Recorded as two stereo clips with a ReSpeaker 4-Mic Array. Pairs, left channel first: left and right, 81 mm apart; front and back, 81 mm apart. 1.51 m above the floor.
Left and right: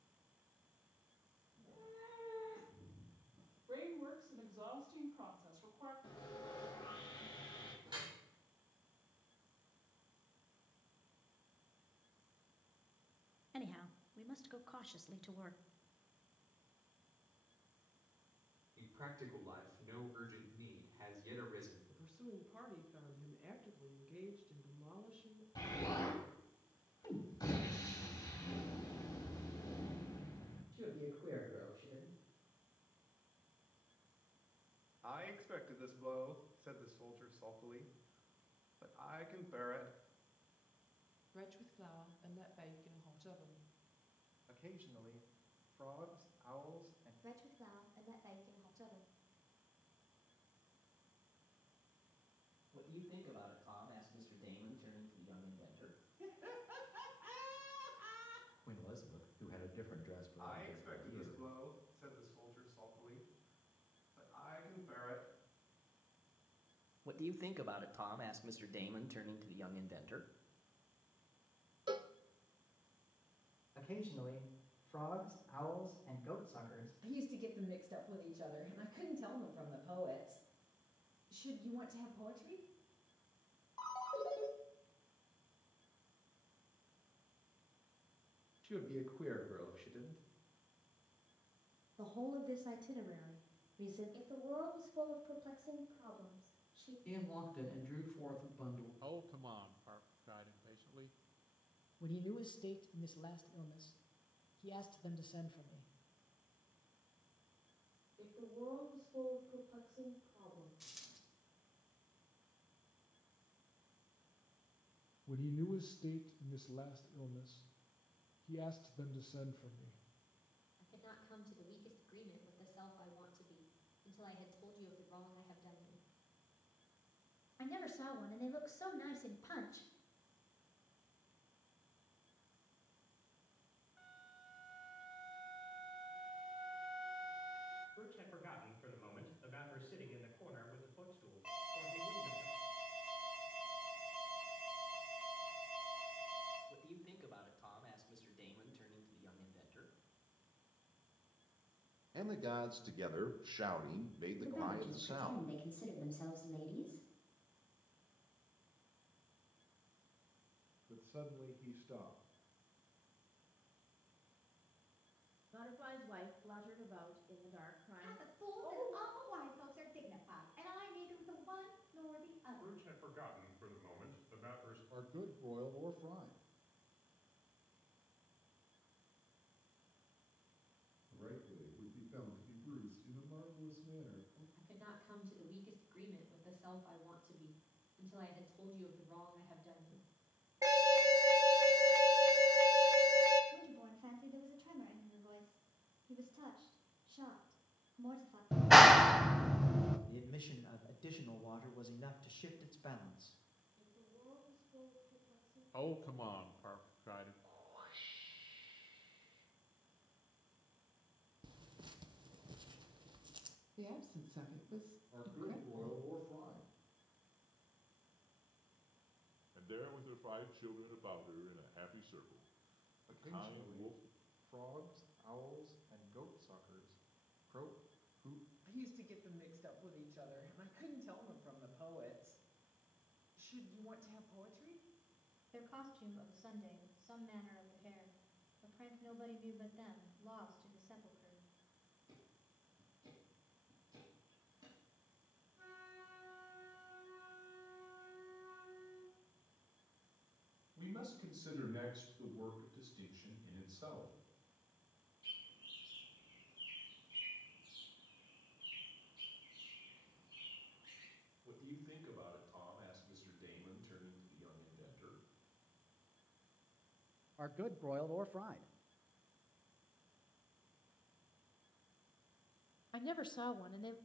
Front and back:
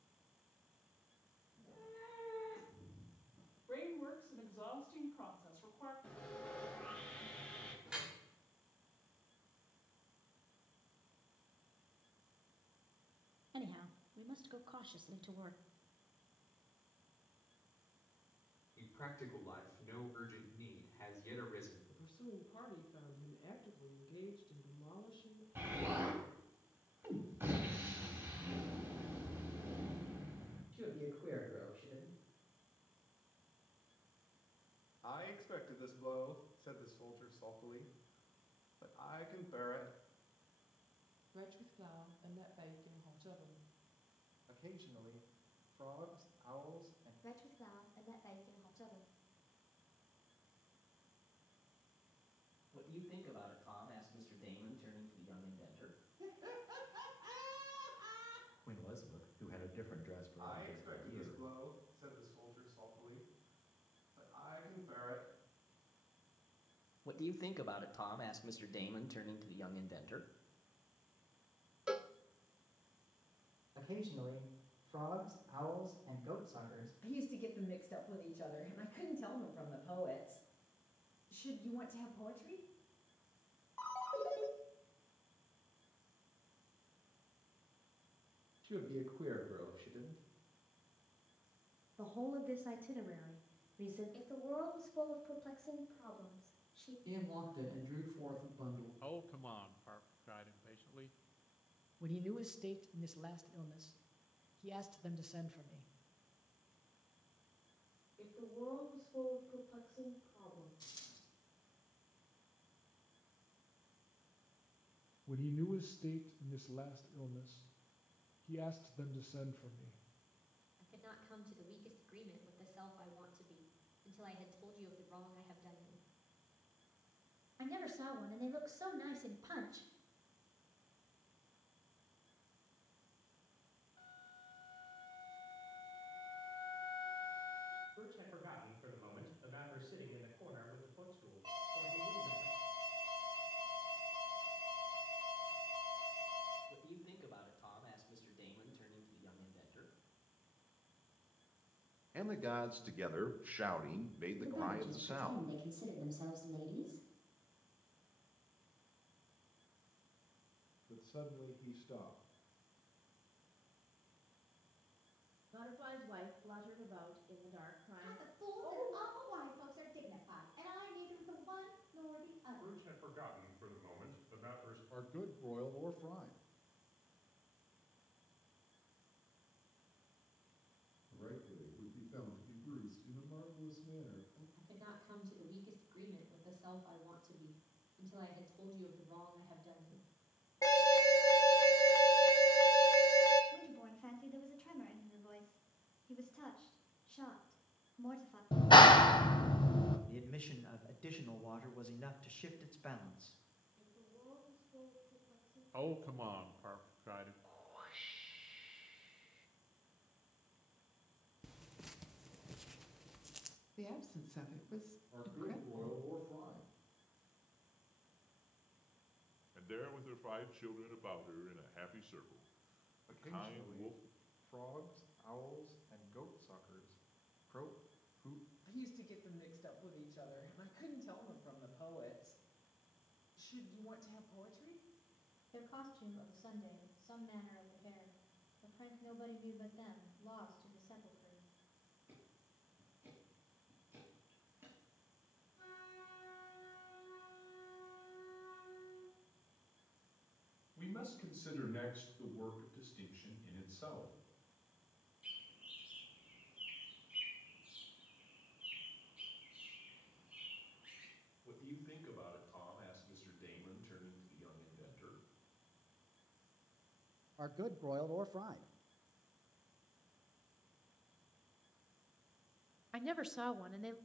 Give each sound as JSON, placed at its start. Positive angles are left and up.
{"t": 1.5, "sound": "a cat meowing", "azimuth_deg": -85, "distance_m": 7.0}
{"t": 3.7, "sound": "a woman speaking", "azimuth_deg": -65, "distance_m": 5.5}
{"t": 6.0, "sound": "sawing", "azimuth_deg": 70, "distance_m": 2.5}
{"t": 7.8, "sound": "dripping", "azimuth_deg": -100, "distance_m": 6.5}
{"t": 13.5, "sound": "a woman speaking", "azimuth_deg": 180, "distance_m": 0.8}
{"t": 18.8, "sound": "a man speaking", "azimuth_deg": -50, "distance_m": 5.5}
{"t": 21.9, "sound": "a woman speaking", "azimuth_deg": -15, "distance_m": 1.4}
{"t": 25.6, "sound": "an explosion", "azimuth_deg": 125, "distance_m": 4.0}
{"t": 30.7, "sound": "a man speaking", "azimuth_deg": -110, "distance_m": 3.5}
{"t": 35.0, "sound": "a man speaking", "azimuth_deg": -20, "distance_m": 1.7}
{"t": 41.3, "sound": "a woman speaking", "azimuth_deg": 180, "distance_m": 1.6}
{"t": 44.5, "sound": "a man speaking", "azimuth_deg": -160, "distance_m": 1.8}
{"t": 47.2, "sound": "a woman speaking", "azimuth_deg": -45, "distance_m": 2.5}
{"t": 52.7, "sound": "a man speaking", "azimuth_deg": -100, "distance_m": 7.5}
{"t": 56.2, "sound": "laughter", "azimuth_deg": -155, "distance_m": 4.0}
{"t": 58.7, "sound": "a man speaking", "azimuth_deg": 55, "distance_m": 2.0}
{"t": 60.4, "sound": "a man speaking", "azimuth_deg": -175, "distance_m": 6.5}
{"t": 67.0, "sound": "a man speaking", "azimuth_deg": -40, "distance_m": 1.0}
{"t": 71.9, "sound": "a cowbell", "azimuth_deg": -100, "distance_m": 0.6}
{"t": 73.8, "sound": "a man speaking", "azimuth_deg": 160, "distance_m": 4.5}
{"t": 77.0, "sound": "a woman speaking", "azimuth_deg": -65, "distance_m": 2.0}
{"t": 83.8, "sound": "a ringtone", "azimuth_deg": 65, "distance_m": 1.7}
{"t": 88.6, "sound": "a man speaking", "azimuth_deg": -175, "distance_m": 1.5}
{"t": 92.0, "sound": "a woman speaking", "azimuth_deg": -115, "distance_m": 2.0}
{"t": 94.1, "sound": "a woman speaking", "azimuth_deg": -80, "distance_m": 3.0}
{"t": 97.0, "sound": "a woman speaking", "azimuth_deg": 165, "distance_m": 4.0}
{"t": 99.0, "sound": "a man speaking", "azimuth_deg": -70, "distance_m": 0.7}
{"t": 102.0, "sound": "a man speaking", "azimuth_deg": 100, "distance_m": 0.8}
{"t": 108.2, "sound": "a woman speaking", "azimuth_deg": -75, "distance_m": 5.5}
{"t": 110.8, "sound": "a dropped coin", "azimuth_deg": -5, "distance_m": 2.5}
{"t": 115.3, "sound": "a man speaking", "azimuth_deg": 65, "distance_m": 0.6}
{"t": 120.8, "sound": "a woman speaking", "azimuth_deg": 105, "distance_m": 3.0}
{"t": 127.6, "sound": "a woman speaking", "azimuth_deg": 135, "distance_m": 2.0}
{"t": 134.0, "sound": "a flute", "azimuth_deg": -5, "distance_m": 1.6}
{"t": 138.0, "sound": "a man speaking", "azimuth_deg": 160, "distance_m": 4.5}
{"t": 141.4, "sound": "an alarm", "azimuth_deg": -170, "distance_m": 3.5}
{"t": 146.7, "sound": "a man speaking", "azimuth_deg": 5, "distance_m": 3.0}
{"t": 152.1, "sound": "a man speaking", "azimuth_deg": -110, "distance_m": 1.0}
{"t": 154.4, "sound": "a woman speaking", "azimuth_deg": 160, "distance_m": 3.5}
{"t": 160.9, "sound": "a man speaking", "azimuth_deg": -30, "distance_m": 1.4}
{"t": 165.5, "sound": "a woman speaking", "azimuth_deg": -155, "distance_m": 1.2}
{"t": 168.0, "sound": "a woman speaking", "azimuth_deg": -160, "distance_m": 4.0}
{"t": 172.6, "sound": "a man speaking", "azimuth_deg": -145, "distance_m": 2.5}
{"t": 174.9, "sound": "a man speaking", "azimuth_deg": -75, "distance_m": 1.2}
{"t": 181.1, "sound": "a man speaking", "azimuth_deg": -35, "distance_m": 4.5}
{"t": 184.6, "sound": "a woman speaking", "azimuth_deg": -160, "distance_m": 3.5}
{"t": 190.6, "sound": "an alarm", "azimuth_deg": -45, "distance_m": 1.2}
{"t": 193.5, "sound": "a woman speaking", "azimuth_deg": -75, "distance_m": 2.0}
{"t": 198.5, "sound": "a clap", "azimuth_deg": -5, "distance_m": 0.7}
{"t": 200.1, "sound": "a man speaking", "azimuth_deg": 75, "distance_m": 1.5}
{"t": 203.8, "sound": "a woman speaking", "azimuth_deg": -110, "distance_m": 2.5}
{"t": 205.7, "sound": "a man speaking", "azimuth_deg": 130, "distance_m": 0.9}
{"t": 207.4, "sound": "a whoosh", "azimuth_deg": -95, "distance_m": 1.1}
{"t": 211.4, "sound": "tearing paper", "azimuth_deg": -95, "distance_m": 0.7}
{"t": 213.8, "sound": "a woman speaking", "azimuth_deg": -85, "distance_m": 1.2}
{"t": 215.1, "sound": "a man speaking", "azimuth_deg": -125, "distance_m": 4.0}
{"t": 219.6, "sound": "a man speaking", "azimuth_deg": -100, "distance_m": 1.0}
{"t": 223.1, "sound": "a man speaking", "azimuth_deg": -70, "distance_m": 1.4}
{"t": 228.7, "sound": "a woman speaking", "azimuth_deg": -35, "distance_m": 2.5}
{"t": 235.5, "sound": "a woman speaking", "azimuth_deg": -15, "distance_m": 3.0}
{"t": 242.1, "sound": "ticking", "azimuth_deg": -120, "distance_m": 5.0}
{"t": 245.6, "sound": "a flute", "azimuth_deg": -35, "distance_m": 2.5}
{"t": 250.8, "sound": "a man speaking", "azimuth_deg": -65, "distance_m": 6.5}
{"t": 255.2, "sound": "a bird", "azimuth_deg": -105, "distance_m": 3.5}
{"t": 261.4, "sound": "a man speaking", "azimuth_deg": -60, "distance_m": 5.0}
{"t": 267.4, "sound": "a man speaking", "azimuth_deg": -160, "distance_m": 0.5}
{"t": 272.9, "sound": "a woman speaking", "azimuth_deg": 95, "distance_m": 0.6}